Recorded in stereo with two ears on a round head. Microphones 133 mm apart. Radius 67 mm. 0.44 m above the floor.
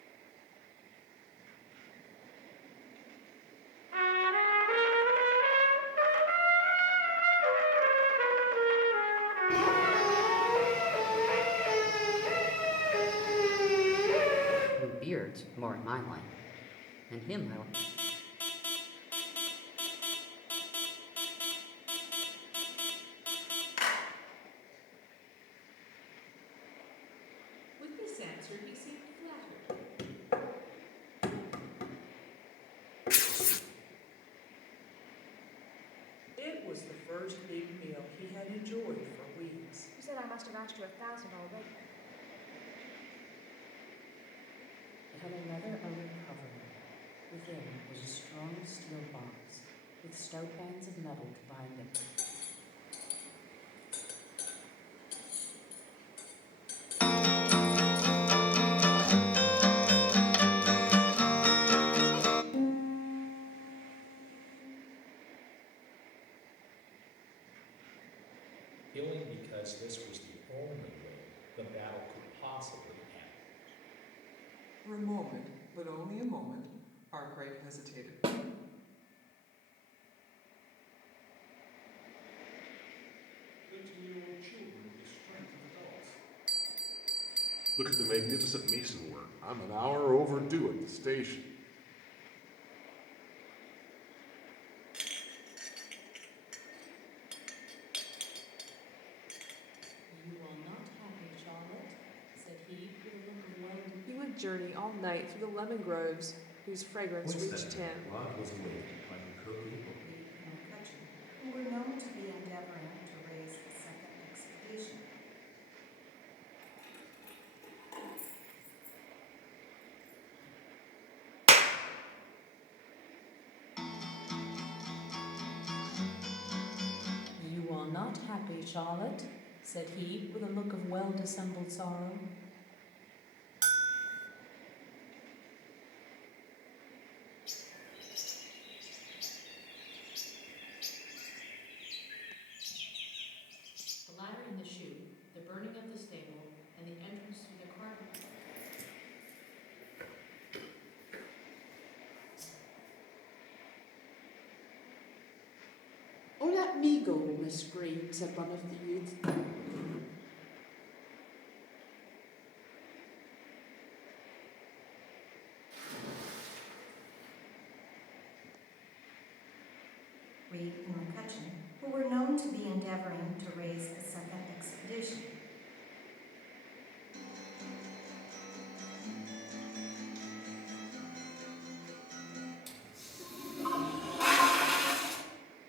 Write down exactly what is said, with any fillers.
Beard's more in my line. And him, I like. With this answer, he seemed flattered. It was the first big meal he had enjoyed for weeks. You said I must have asked you a thousand already. Had another outer covering. Within was a strong steel box with stout bands of metal to bind it. Feeling because this was the only way the battle could possibly end. For a moment, but only a moment, Arkwright hesitated. Look at the magnificent mason work. I'm an hour overdue at the station. You are not happy, Charlotte, said he, with a look of wonder. He would journey all night through the lemon groves, whose fragrance What's reached that? him. Lot was away by McCurdy and McCutcheon, who were known to be endeavoring to raise a second expedition. You are not happy, Charlotte, said he, with a look of well-dissembled sorrow. In the shoe, the burning of the stable, and the entrance to the cardinal. Oh, let me go, Miss Green, said one of the youths. Reed and McCutcheon, who were known to be endeavoring to raise a second expedition.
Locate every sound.
3.9 s a trumpet: 55° right (ahead or behind), 1.2 m
9.5 s a squeak: 5° left (ahead or behind), 7 m
14.8 s a man speaking: 5° left (ahead or behind), 1.2 m
17.7 s an alarm: 15° left (ahead or behind), 3 m
23.8 s a clap: 65° left (ahead or behind), 3.5 m
27.8 s a woman speaking: 40° right (ahead or behind), 4.5 m
29.7 s knocking: 65° left (ahead or behind), 1.5 m
33.1 s tearing paper: 70° left (ahead or behind), 0.5 m
36.4 s a woman speaking: 20° left (ahead or behind), 3 m
40.0 s a woman speaking: 25° right (ahead or behind), 1.4 m
45.1 s a woman speaking: 15° left (ahead or behind), 2 m
51.9 s cutlery clinking: 70° left (ahead or behind), 3.5 m
57.0 s a guitar: 10° left (ahead or behind), 0.5 m
62.5 s a piano: 70° left (ahead or behind), 4.5 m
68.9 s a man speaking: 65° right (ahead or behind), 3 m
74.8 s a woman speaking: 20° right (ahead or behind), 3 m
78.2 s a snare drum: 40° right (ahead or behind), 1.1 m
83.7 s a man speaking: 75° right (ahead or behind), 4 m
86.5 s a bell: 5° right (ahead or behind), 0.7 m
87.8 s a man speaking: 10° right (ahead or behind), 1.3 m
89.4 s a man speaking: 20° right (ahead or behind), 1.1 m
94.9 s a clink: 5° right (ahead or behind), 1.3 m
100.1 s a woman speaking: 45° right (ahead or behind), 2.5 m
104.1 s a woman speaking: 25° right (ahead or behind), 1.0 m
107.2 s a man speaking: 20° left (ahead or behind), 5.5 m
110.0 s a woman speaking: 15° right (ahead or behind), 4.5 m
116.6 s keys jangling: 25° left (ahead or behind), 7 m
121.5 s a clap: 45° right (ahead or behind), 0.7 m
123.8 s a guitar: 5° left (ahead or behind), 1.7 m
127.4 s a woman speaking: 25° left (ahead or behind), 2.5 m
133.6 s a bell: 55° right (ahead or behind), 0.6 m
137.5 s a bird: 45° left (ahead or behind), 3 m
144.1 s a woman speaking: 40° left (ahead or behind), 5 m
148.1 s footsteps: 50° right (ahead or behind), 0.6 m; by 153.0 s 65° right (ahead or behind), 8 m
152.4 s a whoosh: 5° right (ahead or behind), 4.5 m
156.4 s a woman speaking: 35° left (ahead or behind), 1.6 m
159.2 s a sliding door: centre (ahead or behind), 2.5 m
165.7 s a splash: 85° right, 5.5 m
170.5 s a woman speaking: 20° right (ahead or behind), 5.5 m
177.1 s a guitar: 55° right (ahead or behind), 3.5 m
182.7 s a toilet flushing: centre (ahead or behind), 2 m